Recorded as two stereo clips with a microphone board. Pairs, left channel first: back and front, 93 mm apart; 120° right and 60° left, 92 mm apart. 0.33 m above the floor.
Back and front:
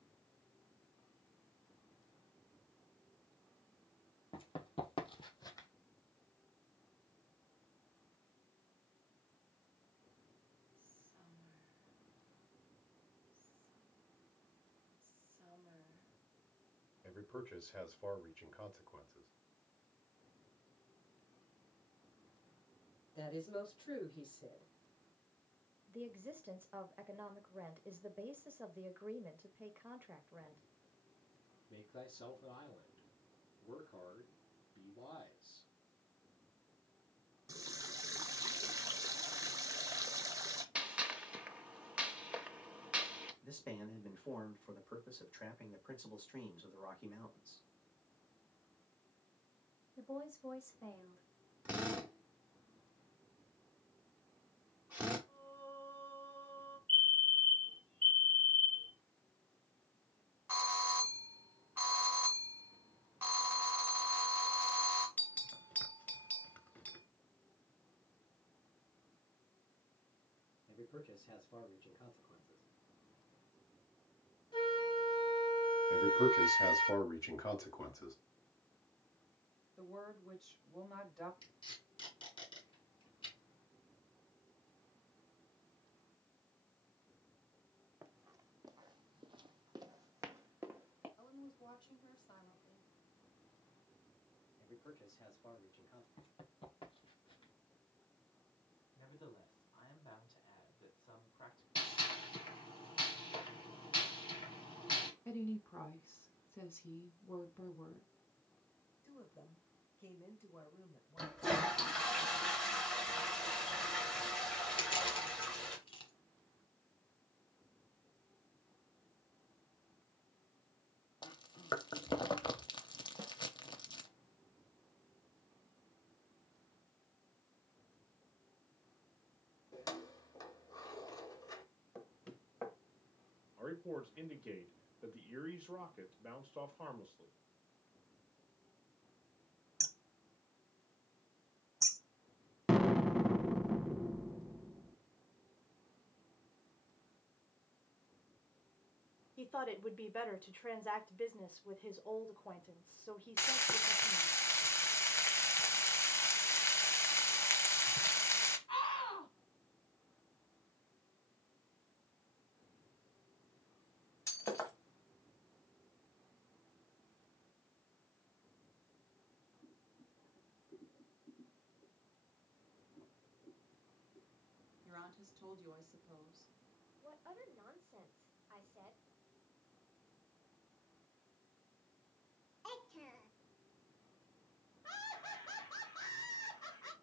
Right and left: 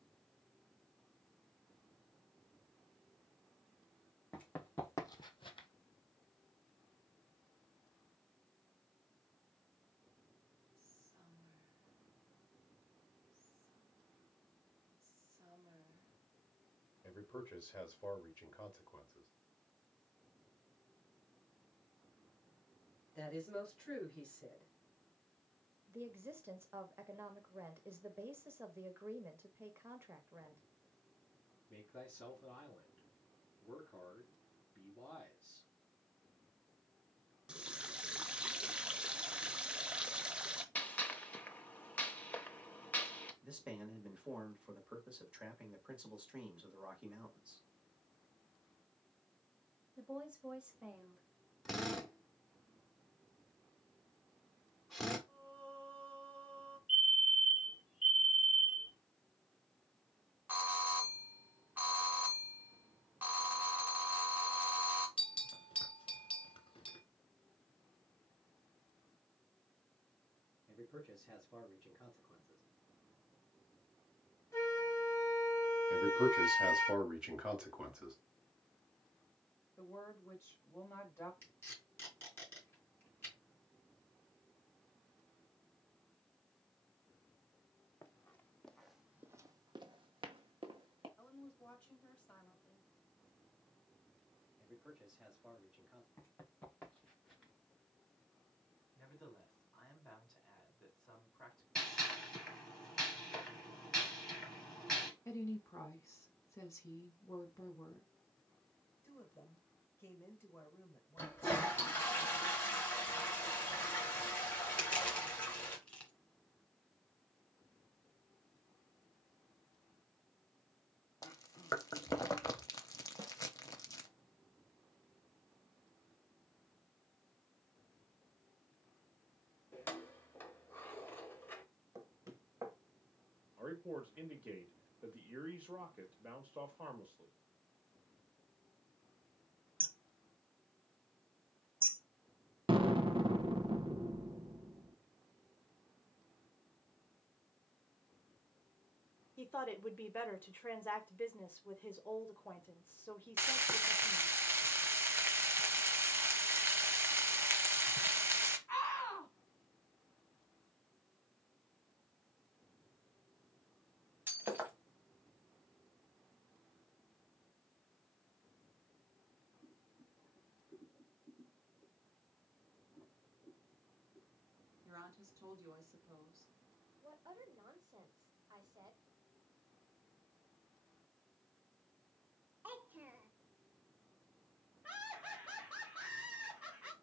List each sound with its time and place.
4.3 s running footsteps: 160° left, 1.4 m; by 5.7 s 120° right, 0.8 m
10.8 s whispering: 50° left, 1.6 m
17.0 s a man speaking: 95° right, 1.2 m
23.1 s a woman speaking: 160° left, 2 m
25.9 s a woman speaking: 40° left, 1.0 m
31.7 s a man speaking: 165° left, 3 m
37.5 s a running tap: 10° right, 0.6 m
40.8 s a gunshot: 65° right, 0.7 m
43.4 s a man speaking: 120° left, 1.7 m
50.0 s a woman speaking: 130° left, 1.7 m
51.6 s a drill: 35° right, 1.4 m
55.3 s singing: straight behind, 0.5 m
56.9 s a fire alarm: 135° left, 1.9 m
60.5 s a doorbell: 20° left, 1.4 m
65.2 s a bell: 110° right, 0.7 m
70.7 s a man speaking: 150° left, 2 m
74.5 s a flute: straight behind, 2 m
75.9 s a man speaking: 140° left, 2.0 m
79.8 s a woman speaking: 100° right, 1.2 m
81.4 s tape being pulled: 170° left, 3 m
88.0 s running footsteps: 60° right, 1.0 m; by 91.1 s 65° left, 1.2 m
91.2 s a woman speaking: 165° left, 2.5 m
94.6 s a man speaking: 140° left, 1.9 m
96.2 s running footsteps: 175° left, 2 m; by 97.5 s 150° left, 2 m
99.0 s a man speaking: 155° left, 3 m
101.8 s a gunshot: 155° left, 3 m
105.2 s a woman speaking: 140° right, 1.6 m
109.0 s a woman speaking: 150° right, 1.4 m
111.2 s a toilet flushing: 100° right, 1.4 m
114.8 s crushing: 160° left, 1.9 m
121.2 s chewing: 165° right, 0.6 m
123.2 s a snare drum: 30° left, 0.7 m
129.7 s keys jangling: 175° right, 0.8 m
131.9 s knocking: 105° left, 0.9 m
133.6 s a man speaking: 45° left, 1.3 m
139.8 s hammering: 50° left, 0.5 m
142.7 s an explosion: 85° left, 0.6 m
149.4 s a woman speaking: 140° right, 1.1 m
153.4 s frying: 120° left, 0.6 m
158.7 s a scream: straight behind, 2 m
164.3 s breaking glass: 125° left, 1.2 m
169.6 s boiling: 160° left, 2 m
174.8 s a woman speaking: 20° left, 1.7 m
177.0 s a woman speaking: 55° left, 1.5 m
182.6 s a child speaking: 95° left, 0.5 m
184.8 s laughter: 135° left, 2.5 m